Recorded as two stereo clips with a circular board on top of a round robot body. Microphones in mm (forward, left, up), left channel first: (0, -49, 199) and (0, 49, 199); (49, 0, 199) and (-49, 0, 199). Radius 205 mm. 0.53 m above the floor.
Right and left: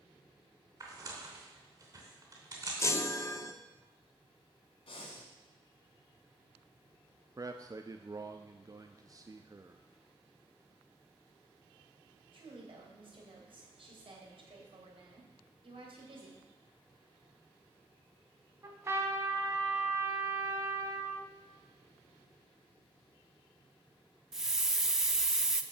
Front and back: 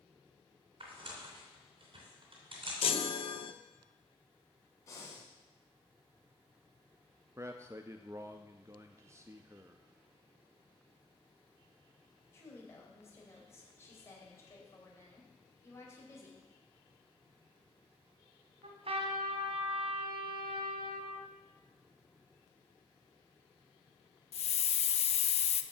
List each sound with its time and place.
0.8 s tearing paper: 145° left, 3 m
2.8 s a chime: 30° right, 0.6 m
4.9 s breathing: 60° right, 0.9 m
7.4 s a man speaking: 130° left, 0.8 m
12.3 s a woman speaking: 65° left, 3.5 m
18.6 s a trumpet: 155° left, 0.8 m
24.3 s a hiss: 5° left, 0.6 m